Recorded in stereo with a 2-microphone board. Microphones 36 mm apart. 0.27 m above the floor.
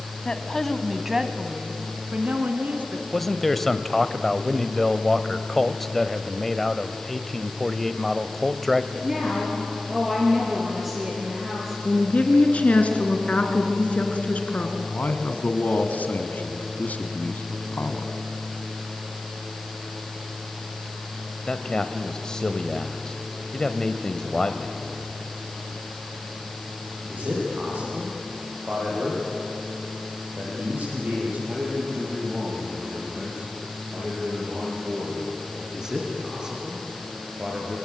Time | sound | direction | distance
0.2 | a woman speaking | 25° left (ahead or behind) | 1.6 m
3.1 | a man speaking | 10° left (ahead or behind) | 0.9 m
8.9 | a woman speaking | 10° right (ahead or behind) | 4 m
11.8 | a woman speaking | 40° left (ahead or behind) | 3 m
14.9 | a man speaking | 55° left (ahead or behind) | 1.9 m
21.5 | a man speaking | 20° left (ahead or behind) | 1.1 m
27.1 | a man speaking | 55° right (ahead or behind) | 9.5 m
31.5 | a man speaking | 35° right (ahead or behind) | 9 m
35.7 | a man speaking | 20° right (ahead or behind) | 4.5 m